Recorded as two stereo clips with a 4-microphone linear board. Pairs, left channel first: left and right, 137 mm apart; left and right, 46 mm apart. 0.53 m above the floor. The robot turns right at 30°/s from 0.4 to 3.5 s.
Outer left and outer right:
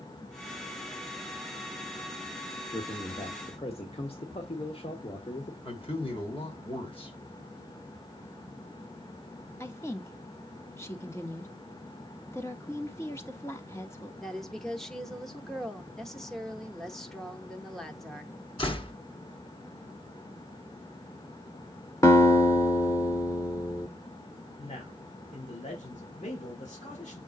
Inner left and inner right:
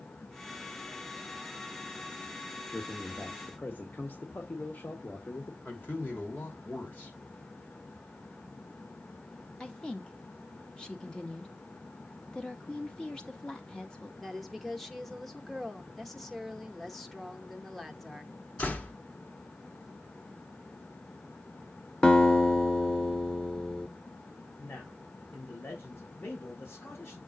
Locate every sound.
2.7 s a man speaking: 40° left (ahead or behind), 1.3 m; by 5.5 s 45° left (ahead or behind), 1.3 m
5.7 s a man speaking: 40° left (ahead or behind), 1.8 m
9.6 s a woman speaking: 20° left (ahead or behind), 1.0 m
14.2 s a woman speaking: centre (ahead or behind), 0.9 m
18.6 s a door slam: 40° left (ahead or behind), 1.1 m
22.0 s a guitar: 20° left (ahead or behind), 0.8 m
24.6 s a man speaking: 60° left (ahead or behind), 3 m